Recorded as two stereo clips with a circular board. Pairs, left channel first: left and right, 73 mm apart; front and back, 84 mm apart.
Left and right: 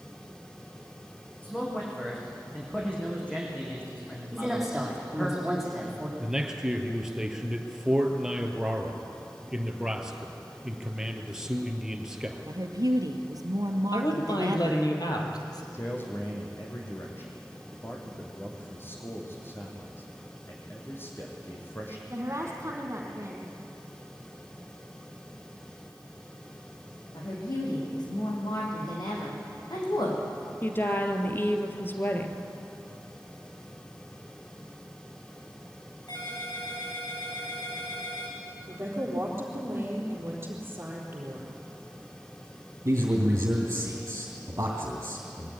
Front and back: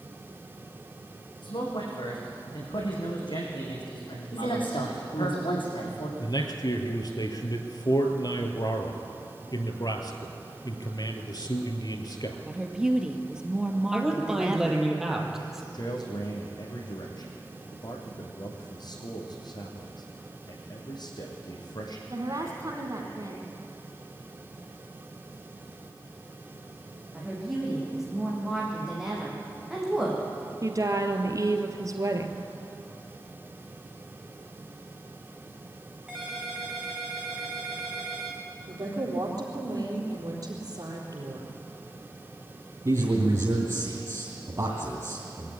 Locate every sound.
1.4 s a man speaking: 15° left, 7 m
4.3 s a woman speaking: straight ahead, 6.5 m
6.2 s a man speaking: 10° right, 2.5 m
12.5 s a woman speaking: 100° right, 2.0 m
13.9 s a man speaking: 95° left, 3 m
15.7 s a man speaking: 30° left, 4 m
22.1 s a woman speaking: 135° right, 4 m
27.1 s a woman speaking: 95° left, 6.5 m
30.6 s a woman speaking: 145° left, 2 m
36.1 s a ringtone: 100° left, 4.5 m
38.7 s a woman speaking: 145° right, 4 m
42.9 s a man speaking: 130° right, 3.5 m